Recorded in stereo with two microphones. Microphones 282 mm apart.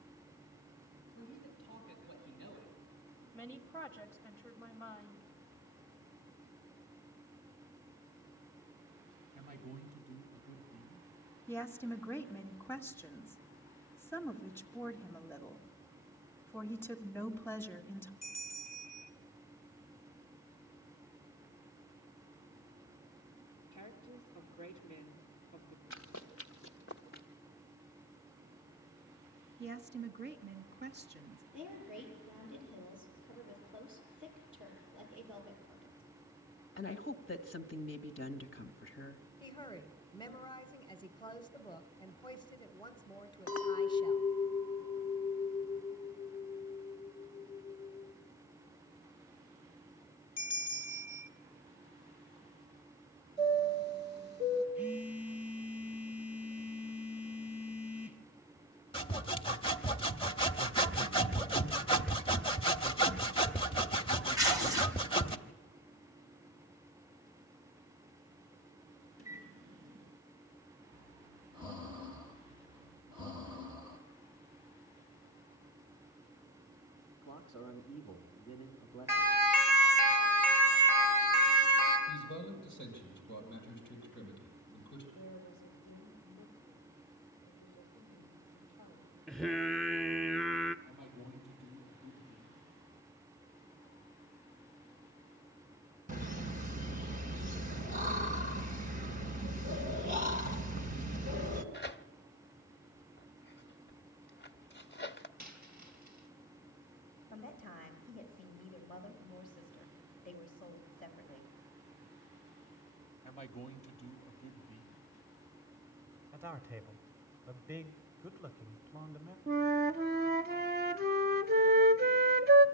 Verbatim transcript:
Who even talketh what he knoweth? Many projects entered my mind. Am I going to do a good thing? He asked him a great many questions, some of which bored him a little, for he took no pleasure in talking. Characters of great men of the book. He asked him a great many questions. They are great, rounded hills covered with close, thick turf like a velvet carpet. And I hope that something may be done to comfort her. He hurried, memorizing as he closed the book and hoisted it once more to its high shelf. Clocks are an evil, women a blessing. These violent dissensions brought matters to extremity, and pushed Am I going to do a good thing? From that time, he had seen neither mother nor sister. They were sold separately. Am I going to do a good deed? At our table, a big, good-looking blonde American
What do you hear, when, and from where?
1.1 s a man speaking: 45° left (ahead or behind), 5.5 m
3.3 s a woman speaking: 10° left (ahead or behind), 1.4 m
9.3 s a man speaking: 30° right (ahead or behind), 1.6 m
11.5 s a woman speaking: 10° left (ahead or behind), 1.9 m
18.2 s a bell: 60° left (ahead or behind), 1.1 m
23.7 s a woman speaking: 25° left (ahead or behind), 3.5 m
25.9 s running footsteps: 65° left (ahead or behind), 1.6 m; by 27.3 s 30° left (ahead or behind), 1.4 m
29.6 s a woman speaking: 35° right (ahead or behind), 1.1 m
31.5 s a woman speaking: 5° right (ahead or behind), 8.5 m
36.8 s a woman speaking: 45° left (ahead or behind), 1.3 m
39.4 s a woman speaking: 15° left (ahead or behind), 1.1 m
43.5 s a clink: 50° left (ahead or behind), 0.9 m
50.4 s a bell: 45° right (ahead or behind), 1.1 m
53.4 s a chime: 40° right (ahead or behind), 3 m
54.8 s a phone buzzing: 5° right (ahead or behind), 1.2 m
58.9 s sawing: 20° left (ahead or behind), 1.0 m
64.4 s tearing paper: 10° right (ahead or behind), 1.8 m
69.2 s a microwave: 45° right (ahead or behind), 2.5 m
70.9 s breathing: 15° right (ahead or behind), 2.5 m
77.2 s a man speaking: 20° left (ahead or behind), 1.4 m
79.1 s a siren: 10° right (ahead or behind), 6 m; by 82.0 s 15° left (ahead or behind), 8.5 m
82.1 s a man speaking: 40° left (ahead or behind), 6.5 m
85.2 s a woman speaking: 30° left (ahead or behind), 7.5 m
89.3 s singing: centre (ahead or behind), 0.5 m
90.8 s a man speaking: centre (ahead or behind), 8.5 m
96.1 s laughter: 25° right (ahead or behind), 2.5 m
101.7 s tearing paper: 35° left (ahead or behind), 0.7 m
105.4 s a dropped coin: 30° right (ahead or behind), 3 m
107.3 s a woman speaking: 30° left (ahead or behind), 1.9 m
113.2 s a man speaking: 25° left (ahead or behind), 1.1 m
116.3 s a man speaking: 10° right (ahead or behind), 0.9 m
119.5 s a flute: 35° right (ahead or behind), 0.5 m